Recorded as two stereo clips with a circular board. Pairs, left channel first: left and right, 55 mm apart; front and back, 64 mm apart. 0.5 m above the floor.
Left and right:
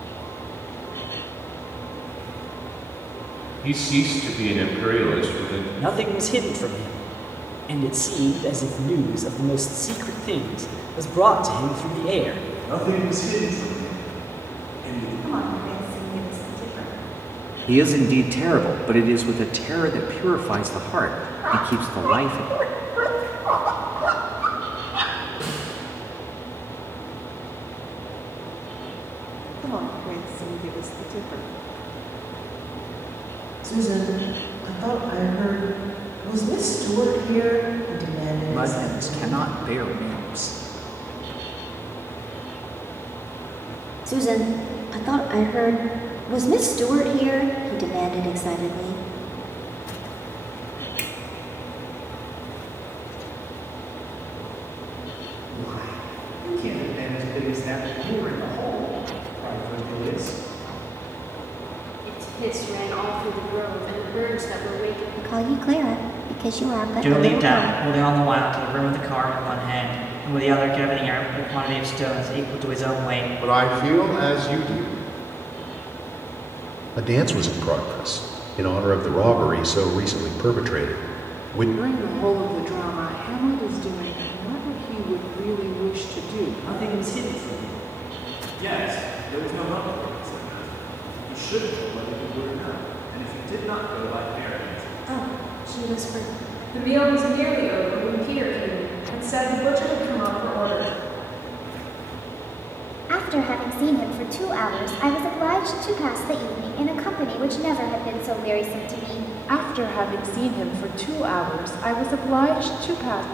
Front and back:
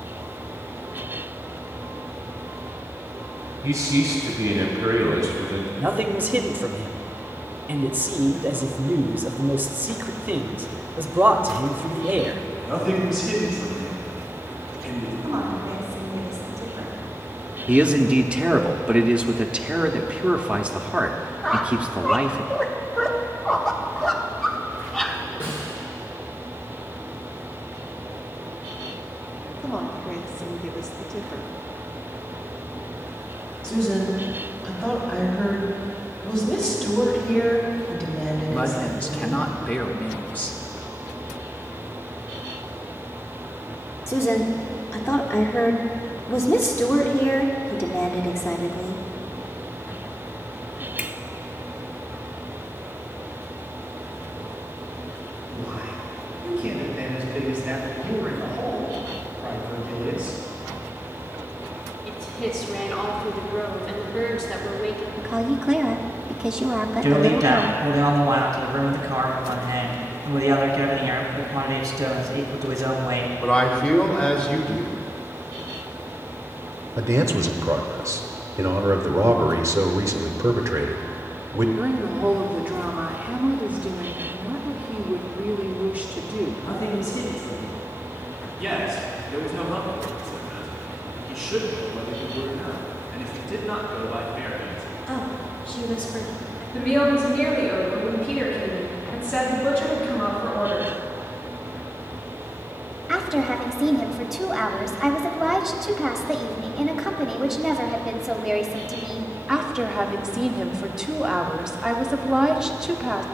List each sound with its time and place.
3.6 s a man speaking: 160° right, 1.7 m
5.8 s a man speaking: 155° left, 0.8 m
12.6 s a man speaking: 85° right, 5 m
15.2 s a woman speaking: 150° right, 4.5 m
17.7 s a man speaking: 120° right, 0.8 m
21.4 s a squeak: 75° right, 0.8 m
25.4 s a snare drum: 10° right, 4 m
29.6 s a woman speaking: 65° right, 1.2 m
33.6 s a woman speaking: 75° right, 2.5 m
38.5 s a woman speaking: 60° right, 1.0 m
44.1 s a woman speaking: 15° right, 1.2 m
51.0 s a finger snap: 130° right, 0.5 m
55.5 s a man speaking: 110° right, 3.5 m
62.0 s a woman speaking: 80° right, 2.5 m
65.2 s a woman speaking: 125° right, 0.7 m
67.0 s a man speaking: 170° right, 2 m
73.4 s a man speaking: 20° left, 1.1 m
77.0 s a man speaking: 165° right, 1.0 m
81.8 s a woman speaking: 135° right, 1.0 m
86.6 s a man speaking: 15° left, 3.5 m
88.6 s a man speaking: 95° right, 4 m
95.1 s a woman speaking: 70° right, 2.5 m
96.7 s a woman speaking: 65° right, 4 m
103.1 s a woman speaking: 100° left, 0.8 m
109.5 s a woman speaking: 110° left, 0.7 m